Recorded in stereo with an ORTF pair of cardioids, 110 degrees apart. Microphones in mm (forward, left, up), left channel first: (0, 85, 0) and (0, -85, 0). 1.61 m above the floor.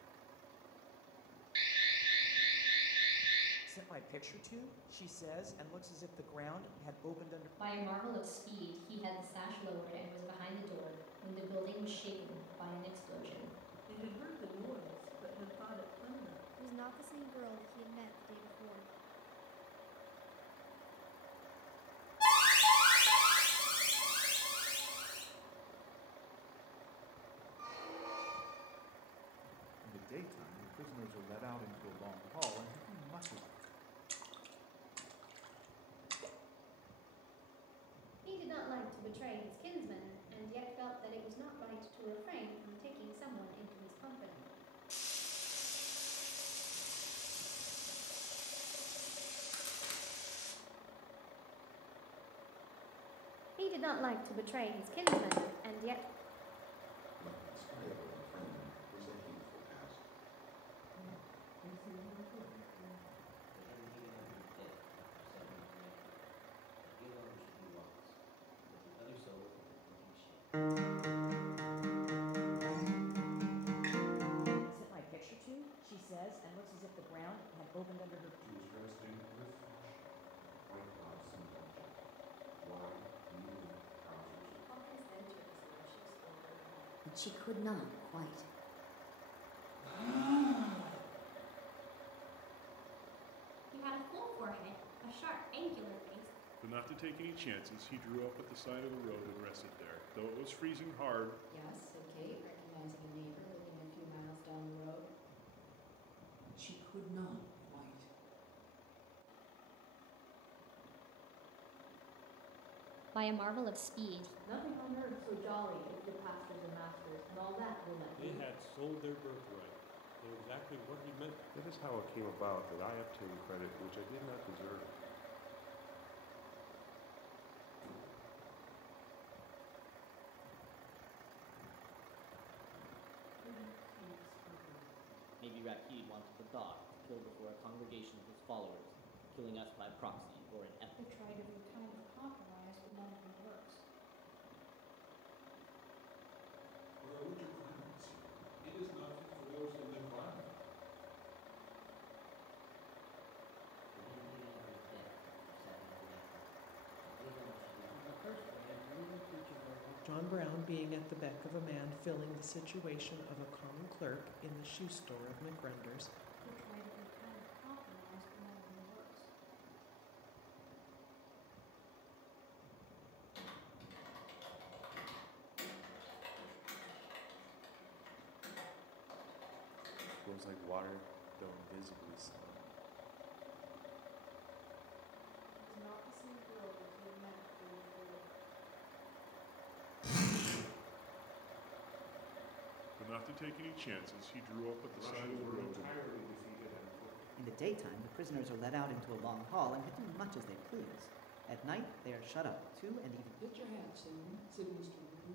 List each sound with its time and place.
1.6 s an alarm: 25° right, 1.5 m
3.7 s a man speaking: 15° left, 0.8 m
7.6 s a woman speaking: 40° right, 3 m
13.9 s a woman speaking: 10° right, 2.0 m
16.6 s a woman speaking: 45° right, 0.6 m
22.2 s an alarm: 25° left, 1.8 m
27.6 s a squeak: 20° right, 2 m
29.8 s a man speaking: 10° right, 1.0 m
32.4 s a splash: 30° right, 0.6 m
38.2 s a woman speaking: 55° right, 1.5 m
44.9 s frying: 40° left, 1.9 m
49.5 s a crack: 25° left, 1.6 m
53.6 s a woman speaking: 10° right, 1.0 m
55.1 s a crack: 10° right, 0.6 m
57.2 s a man speaking: 5° left, 3.5 m
61.0 s a man speaking: 15° left, 2 m
63.5 s a man speaking: 35° left, 3.5 m
70.5 s a guitar: 15° right, 1.2 m
74.7 s a man speaking: 15° left, 0.9 m
78.4 s a man speaking: 30° right, 3 m
84.7 s a woman speaking: 15° left, 4.5 m
87.0 s a woman speaking: 20° left, 1.3 m
89.8 s a blender: 35° left, 3 m
93.7 s a woman speaking: 60° right, 1.9 m
96.6 s a man speaking: 70° right, 0.7 m
101.5 s a woman speaking: 50° left, 2 m
106.5 s a woman speaking: 50° right, 2.5 m
113.1 s a woman speaking: 30° right, 0.6 m
114.5 s a woman speaking: 55° right, 1.2 m
118.2 s a man speaking: 35° left, 0.9 m
121.5 s a man speaking: 30° left, 0.9 m
127.8 s a squeak: 5° right, 4 m
133.4 s a woman speaking: 25° left, 3 m
135.4 s a man speaking: 35° right, 0.7 m
141.0 s a woman speaking: 40° right, 2.5 m
147.0 s a man speaking: 60° left, 3.5 m
153.9 s a man speaking: 35° left, 3 m
157.9 s a man speaking: 50° left, 0.9 m
160.1 s a woman speaking: 50° left, 0.9 m
166.4 s a woman speaking: 45° right, 2.5 m
173.3 s typing on a keyboard: 65° left, 3 m
180.3 s a man speaking: 45° right, 0.7 m
185.6 s a woman speaking: 20° left, 3.5 m
190.0 s a zipper: 25° left, 2 m
193.0 s a man speaking: straight ahead, 0.8 m
194.9 s a man speaking: 40° left, 2 m
197.4 s a man speaking: 65° right, 0.8 m
203.4 s a woman speaking: 35° right, 1.9 m